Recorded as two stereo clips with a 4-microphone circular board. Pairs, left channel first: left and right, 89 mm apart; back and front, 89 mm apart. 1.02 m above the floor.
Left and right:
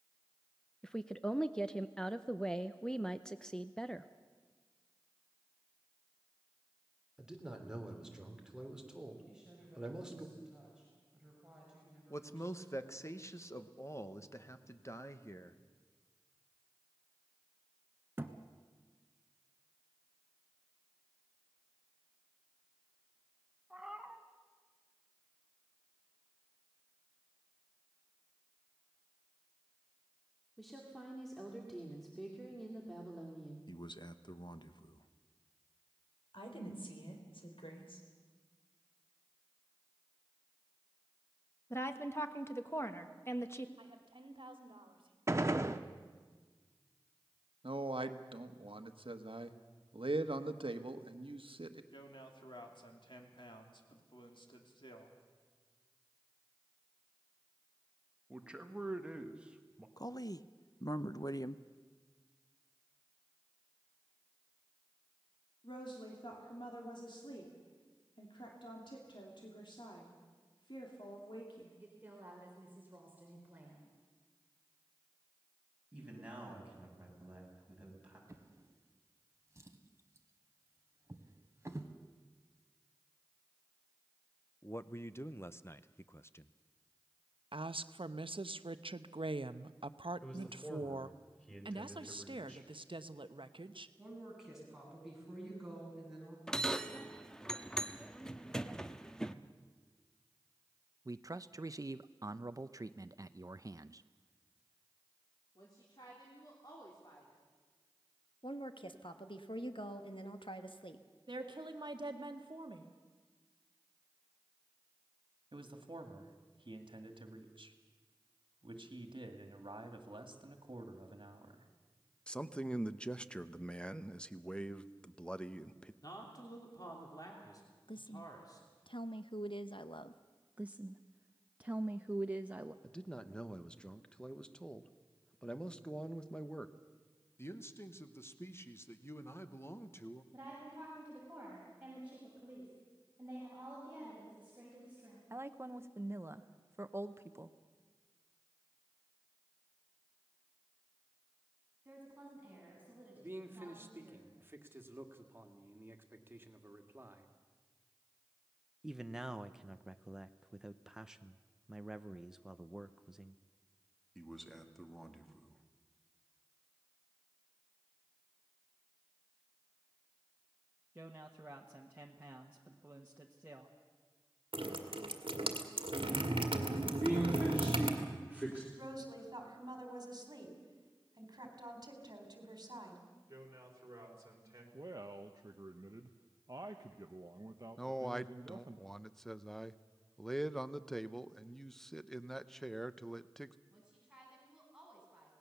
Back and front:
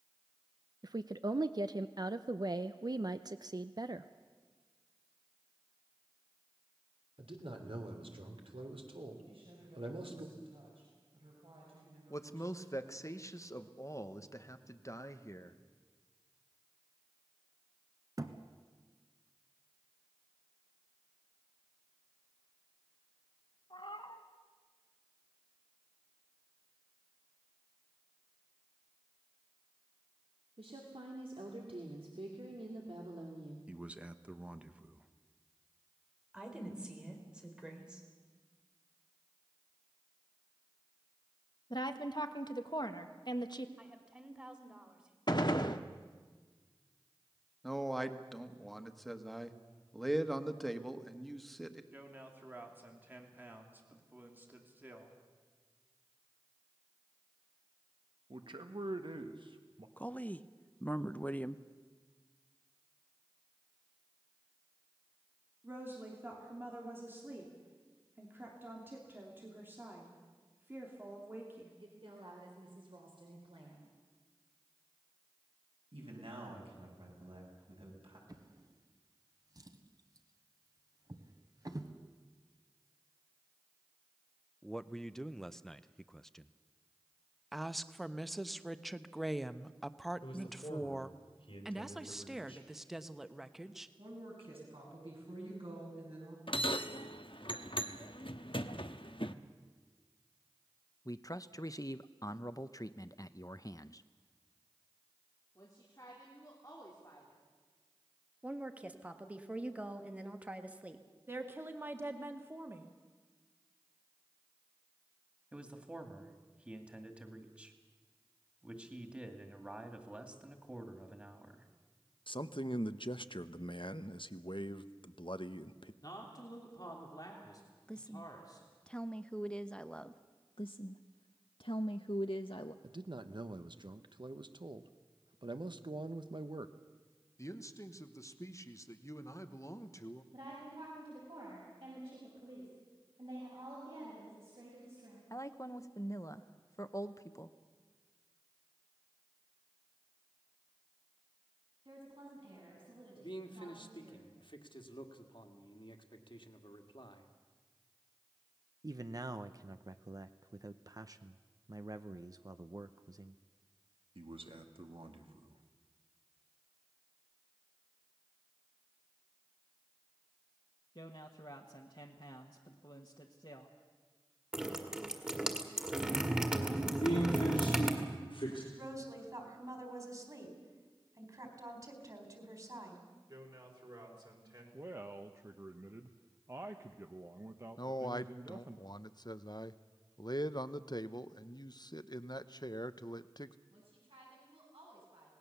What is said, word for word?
If we could only get him out of the way, we might succeed better. I did not know I was drunk till I was told, but I must go. What's most vexatious of all is to have to die here. We shall find these elder demons figuring in the Babylonian. He was at the rendezvous. I didn't see it, said Grace. But I've been talking to the coroner, and the chief might have ten thousand dollars. No, I don't want it, says I. Lay it on the table, and you sit it. Go now throughout some ten pounds, but the balloon stood still. Whichever it is. Macaulay, murmured William. Rosalie thought her mother was asleep, and crept on tiptoe to her side, fearful of waking. It fell out as Missus Ralston had planned. Even now I cannot recollect without panic. What were you doing last night? He questioned. Ask for Missus Richard Graham, apartment four. And as I stared at this desolate wreckage, one more kiss, Papa, before you go, and then I'll... We trust to receive honorable treatment at your hands. Once you try them, you will always buy them. One more kiss, Papa, before you go, and then I'll try to sleep. They're killing my dead men for me. It was the former he intended to reach, which he did in a ride of less than a quarter of an hour. Something in the gesture of the man as he waved the bloody and pit. Not to look upon the blackness. Listen, tell me who it is I love. Listen, tell me who it is I love. I did not know I was drunk till I was told, but I must go on with my work. The instincts of the species that you and I belong to. But I've been talking to the coroner and the chief of police, and they have all of the evidence as straight as a string. I like one with vanilla, for old people. There is a pleasant air of solidity. Being finished speaking, he fixed his looks upon me in the expectation of a reply. Even now I cannot recollect without passion my reveries while the work was in. He was at the rendezvous. Joe now threw out some ten pounds, but the balloon stood still. Rosalie thought her mother was asleep, and crept on tiptoe to her side. Joe now threw out some ten. Well, Trigger admitted, I could get along without. No, I don't want it, says I. Lay it on the table, and you sit in that chair till it ticks.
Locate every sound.
0.8 s a woman speaking: 10° left, 0.6 m
7.2 s a man speaking: 10° right, 3 m
9.3 s a woman speaking: 10° right, 6 m
12.1 s a man speaking: 135° left, 1.0 m
18.2 s a thud: 35° right, 1.4 m
23.7 s a cat meowing: 175° right, 1.7 m
30.6 s a woman speaking: straight ahead, 2.5 m
33.7 s a man speaking: 75° left, 1.1 m
36.3 s a woman speaking: 80° left, 4 m
41.7 s a woman speaking: 150° left, 1.3 m
43.8 s a woman speaking: 70° right, 2 m
45.3 s a gunshot: 145° right, 0.9 m
47.6 s a man speaking: 90° right, 1.2 m
51.9 s a man speaking: 70° left, 3 m
58.3 s a man speaking: 15° right, 1.5 m
60.0 s a woman speaking: 110° left, 0.6 m
65.6 s a woman speaking: 65° left, 3 m
71.8 s a woman speaking: 20° right, 3.5 m
75.9 s a man speaking: 15° right, 6 m
78.3 s a drawer: 40° right, 1.5 m
84.6 s a man speaking: 100° left, 0.6 m
87.5 s a woman speaking: 90° right, 0.8 m
90.2 s a man speaking: 165° left, 4 m
91.7 s a woman speaking: 85° right, 1.0 m
94.0 s a woman speaking: 5° right, 8 m
96.5 s a bell: 170° left, 0.8 m
101.0 s a man speaking: 135° right, 0.5 m
105.5 s a woman speaking: 125° left, 3 m
108.4 s a woman speaking: 75° left, 1.3 m
111.3 s a woman speaking: 65° right, 1.4 m
115.5 s a man speaking: 75° right, 2 m
122.3 s a man speaking: 170° left, 0.8 m
126.0 s a man speaking: 135° left, 3 m
127.9 s a woman speaking: 100° left, 0.8 m
130.6 s a woman speaking: 165° right, 0.7 m
132.8 s a man speaking: 10° left, 0.9 m
137.4 s a man speaking: 140° left, 1.2 m
140.3 s a woman speaking: 20° right, 7.5 m
145.3 s a woman speaking: 140° right, 0.9 m
151.8 s a woman speaking: 20° right, 7 m
153.2 s a man speaking: 155° right, 1.8 m
158.8 s a man speaking: 10° right, 0.7 m
164.2 s a man speaking: straight ahead, 1.8 m
170.9 s a man speaking: 155° right, 1.3 m
174.5 s dripping: 80° right, 1.8 m
176.9 s a man speaking: 165° left, 3.5 m
178.8 s a woman speaking: 50° right, 4 m
183.3 s a man speaking: 35° right, 4 m
184.7 s a man speaking: 55° right, 0.9 m
187.8 s a man speaking: 175° left, 0.6 m
193.7 s a woman speaking: 10° right, 7 m